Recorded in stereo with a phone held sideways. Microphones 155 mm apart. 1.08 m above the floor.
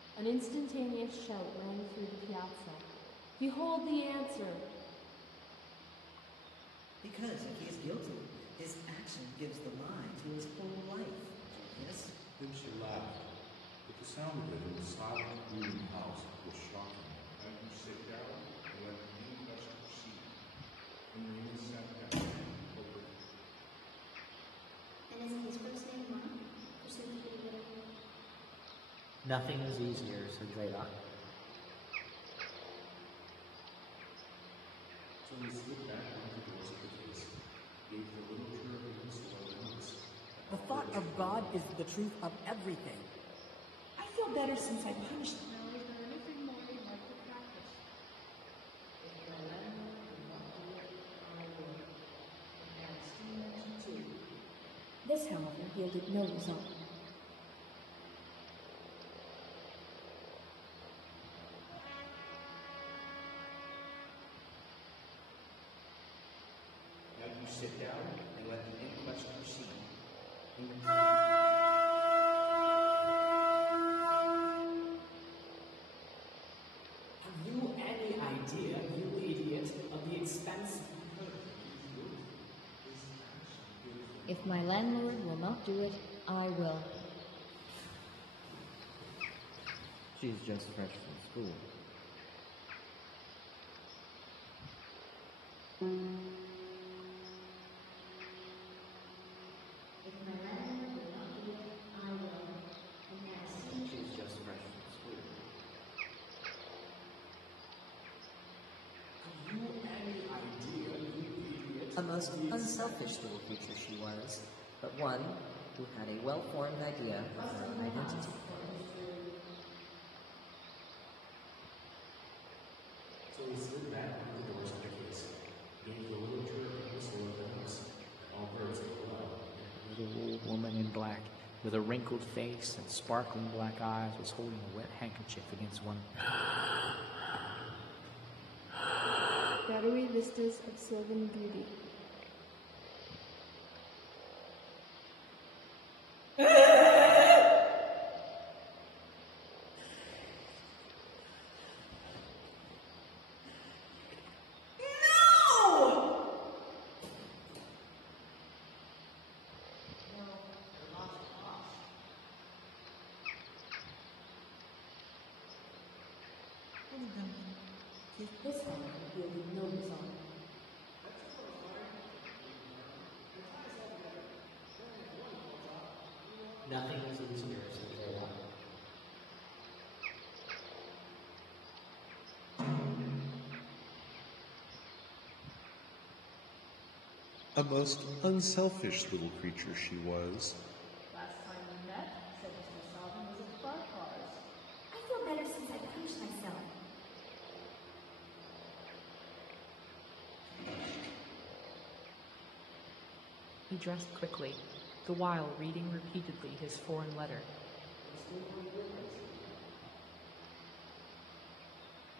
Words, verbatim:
An instantaneous shout rang through the piazza. Behold the answer! Because if he is guilty, his action gives the lie to his full life, Julius. Then she laughed, but the sound of it in the silent, brooding house was shocking. And you sit down and let any of us proceed. And Marina sat down and opened. And is his first name Mark? Or soon to be whatever? Nothing is easier, said Zayda. So he slipped back into the doors of the case, gave the literature of the pencil a notice. The thought of God is the truth of everything. I feel better since I punished him. Now, is there anything more you'd like to practice? If the landlord would not do it, I would. And Stephen too. This, however, yielded no result. Now you sit down and let the inquest proceed. Have you any idea, you idiot, of the expense? If my landlord will not do it, I will. She's just fresh from school. A most unselfish little creature she was, but one who had a well-formed idea of her own identity. So he slid back into the doors of the case, gave the literature of the pencil of the house, and all birds were well. The little woman in black, with a wrinkled face and sparkling black eyes, was holding a wet handkerchief against one. Shadowy vistas of sylvan beauty. This one yielded no result. Nothing is easier, said Zayda. A most unselfish little creature she was. Last time we met, said Mister Salvin was at bar cars. I feel better since I punished myself. He dressed quickly, the while reading repeatedly his foreign letter.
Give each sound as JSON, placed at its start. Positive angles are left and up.
{"t": 0.2, "sound": "a woman speaking", "side_deg": 30, "distance_m": 0.9}
{"t": 7.0, "sound": "a man speaking", "side_deg": -55, "distance_m": 1.8}
{"t": 12.4, "sound": "a man speaking", "side_deg": -70, "distance_m": 2.0}
{"t": 17.4, "sound": "a man speaking", "side_deg": 80, "distance_m": 4.0}
{"t": 22.1, "sound": "a door slam", "side_deg": 45, "distance_m": 1.5}
{"t": 25.1, "sound": "a woman speaking", "side_deg": -80, "distance_m": 3.0}
{"t": 29.2, "sound": "a man speaking", "side_deg": -10, "distance_m": 0.9}
{"t": 35.3, "sound": "a man speaking", "side_deg": -75, "distance_m": 2.5}
{"t": 40.5, "sound": "a man speaking", "side_deg": 10, "distance_m": 0.6}
{"t": 44.0, "sound": "a woman speaking", "side_deg": -45, "distance_m": 1.6}
{"t": 45.5, "sound": "a woman speaking", "side_deg": 70, "distance_m": 1.6}
{"t": 49.0, "sound": "a woman speaking", "side_deg": -80, "distance_m": 4.0}
{"t": 55.0, "sound": "a woman speaking", "side_deg": -50, "distance_m": 1.1}
{"t": 61.7, "sound": "a trumpet", "side_deg": 35, "distance_m": 1.3}
{"t": 67.2, "sound": "a man speaking", "side_deg": 55, "distance_m": 3.5}
{"t": 70.8, "sound": "a flute", "side_deg": -15, "distance_m": 1.0}
{"t": 77.2, "sound": "a man speaking", "side_deg": 45, "distance_m": 3.0}
{"t": 80.9, "sound": "a man speaking", "side_deg": 50, "distance_m": 4.0}
{"t": 84.3, "sound": "a woman speaking", "side_deg": 40, "distance_m": 0.8}
{"t": 87.5, "sound": "footsteps", "side_deg": -40, "distance_m": 5.5}
{"t": 90.2, "sound": "a man speaking", "side_deg": 60, "distance_m": 0.6}
{"t": 95.8, "sound": "a piano", "side_deg": -20, "distance_m": 1.3}
{"t": 100.0, "sound": "a woman speaking", "side_deg": -80, "distance_m": 3.5}
{"t": 103.8, "sound": "a man speaking", "side_deg": 0, "distance_m": 2.5}
{"t": 109.2, "sound": "a man speaking", "side_deg": -30, "distance_m": 2.5}
{"t": 112.0, "sound": "a man speaking", "side_deg": 25, "distance_m": 1.2}
{"t": 117.3, "sound": "a woman speaking", "side_deg": 30, "distance_m": 4.5}
{"t": 123.3, "sound": "a man speaking", "side_deg": -80, "distance_m": 4.0}
{"t": 129.8, "sound": "a man speaking", "side_deg": 5, "distance_m": 0.6}
{"t": 136.1, "sound": "breathing", "side_deg": 10, "distance_m": 1.5}
{"t": 139.7, "sound": "a woman speaking", "side_deg": -60, "distance_m": 0.8}
{"t": 146.4, "sound": "a scream", "side_deg": -60, "distance_m": 2.0}
{"t": 149.8, "sound": "whispering", "side_deg": 55, "distance_m": 0.6}
{"t": 154.8, "sound": "a shout", "side_deg": 80, "distance_m": 3.5}
{"t": 157.0, "sound": "a squeak", "side_deg": 60, "distance_m": 3.5}
{"t": 160.1, "sound": "a man speaking", "side_deg": 45, "distance_m": 3.0}
{"t": 166.9, "sound": "a woman speaking", "side_deg": -80, "distance_m": 1.5}
{"t": 168.4, "sound": "a woman speaking", "side_deg": 30, "distance_m": 3.5}
{"t": 171.0, "sound": "a man speaking", "side_deg": -80, "distance_m": 4.0}
{"t": 176.7, "sound": "a man speaking", "side_deg": 65, "distance_m": 3.0}
{"t": 182.6, "sound": "a snare drum", "side_deg": -30, "distance_m": 5.5}
{"t": 187.6, "sound": "a man speaking", "side_deg": 70, "distance_m": 0.6}
{"t": 191.1, "sound": "a woman speaking", "side_deg": 5, "distance_m": 1.7}
{"t": 194.9, "sound": "a woman speaking", "side_deg": 10, "distance_m": 3.0}
{"t": 200.5, "sound": "a drawer", "side_deg": 60, "distance_m": 1.7}
{"t": 203.7, "sound": "a woman speaking", "side_deg": -10, "distance_m": 0.7}
{"t": 208.0, "sound": "a man speaking", "side_deg": 80, "distance_m": 4.5}